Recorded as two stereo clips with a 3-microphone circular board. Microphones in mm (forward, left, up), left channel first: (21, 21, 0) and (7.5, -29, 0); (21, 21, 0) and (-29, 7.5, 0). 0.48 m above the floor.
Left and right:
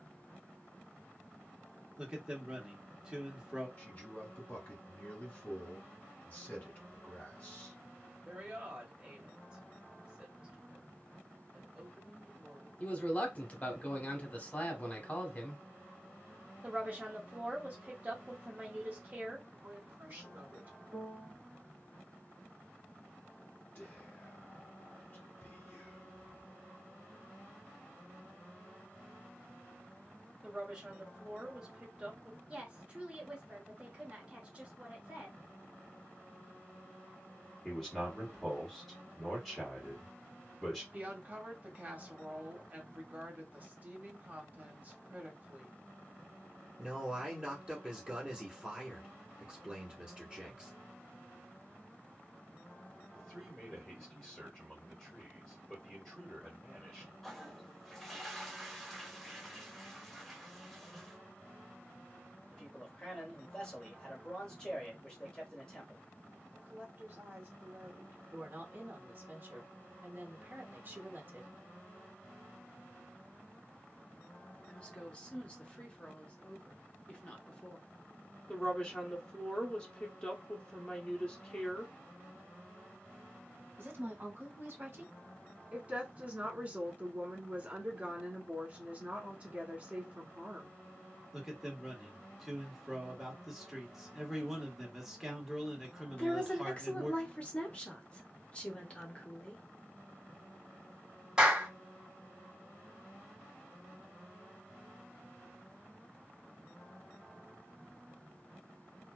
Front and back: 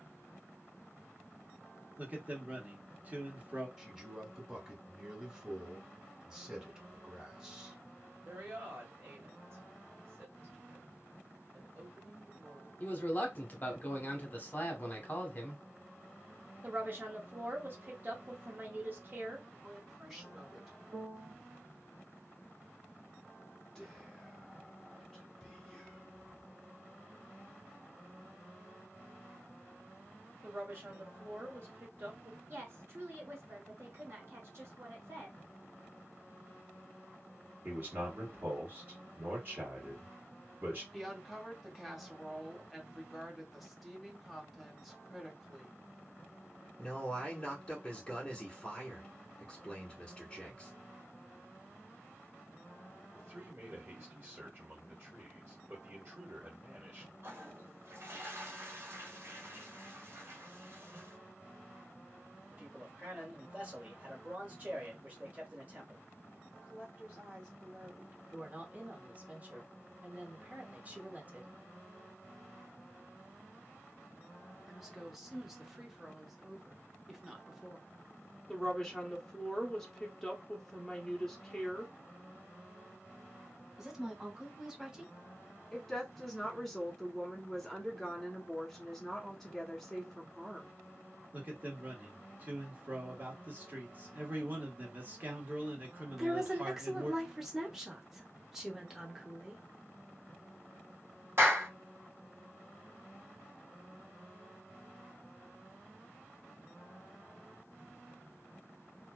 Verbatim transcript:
Look at them running to and fro. She drew out the bucket nearly full and set it on the grass. Very odd, ain't it? Said Mister Crane, and opening the door. He was reluctant about going onto the slab when I called him. The rubbish on the floor was picked up with the minutest care. My impression of it. Dare to be you. The rubbish on the floor was picked up with... Yes, truly it whispered, but they could not catch just what it said. He was not repulsed, nor chided, but... She... He uncovered the casserole and regarded the steaming contents critically. No, I knocked up his gun as he fired, explained Mister Jenks. The three made a hasty search among the trees, but the intruder had vanished. The people of Crannon in Thessaly had a bronze chariot which they kept in a temple. The collector's eyes glowed. You were not in on this venture, and then apparently she relented. I must go as soon as the free-for-all is over, if not before. The rubbish on the floor was picked up with the minutest care. Is it my uncle who is writing? If death does not result, the woman who has undergone an abortion is not altogether safe from harm. Look at them running to and fro about the streets, every one of them a scoundrel and a criminal. There was an excellent life for snapshots, she went on coolly.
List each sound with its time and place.
2.0 s a man speaking: 160° right, 0.9 m
3.8 s a man speaking: 120° left, 1.3 m
8.2 s a woman speaking: 165° right, 1.8 m
12.8 s a man speaking: 40° left, 0.8 m
16.6 s a woman speaking: 140° right, 1.0 m
19.5 s a woman speaking: 100° right, 1.6 m
20.9 s a piano: 155° left, 0.6 m
23.8 s whispering: 85° left, 0.9 m
30.4 s a woman speaking: 175° right, 1.3 m
32.5 s a woman speaking: 165° right, 1.9 m
37.6 s a man speaking: 170° left, 1.2 m
40.9 s a woman speaking: 80° right, 0.9 m
46.8 s a man speaking: 50° right, 1.1 m
53.1 s a man speaking: 155° left, 1.2 m
57.2 s a toilet flushing: 165° left, 0.7 m
62.5 s a man speaking: 145° left, 1.3 m
66.5 s a woman speaking: 125° right, 1.1 m
68.3 s a woman speaking: 120° right, 0.9 m
74.7 s a woman speaking: 115° left, 0.8 m
78.5 s a woman speaking: 80° left, 0.7 m
83.8 s a woman speaking: 90° right, 1.0 m
85.7 s a woman speaking: 65° right, 1.1 m
91.3 s a man speaking: 175° left, 1.0 m
96.1 s a woman speaking: 120° left, 0.8 m
101.4 s a clap: 175° right, 1.5 m